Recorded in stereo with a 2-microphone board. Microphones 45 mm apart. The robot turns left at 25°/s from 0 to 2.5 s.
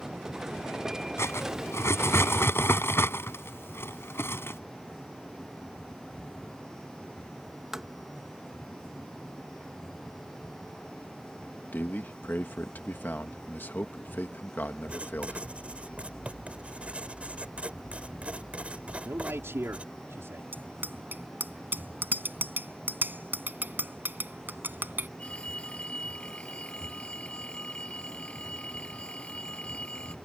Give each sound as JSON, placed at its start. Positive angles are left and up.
{"t": 1.2, "sound": "cutlery clinking", "side_deg": 80}
{"t": 7.7, "sound": "tapping", "side_deg": -10}
{"t": 11.7, "sound": "a man speaking", "side_deg": 45}
{"t": 14.9, "sound": "writing", "side_deg": -30}
{"t": 19.1, "sound": "a man speaking", "side_deg": -75}
{"t": 20.5, "sound": "a bicycle bell", "side_deg": -45}
{"t": 25.2, "sound": "a phone ringing", "side_deg": 30}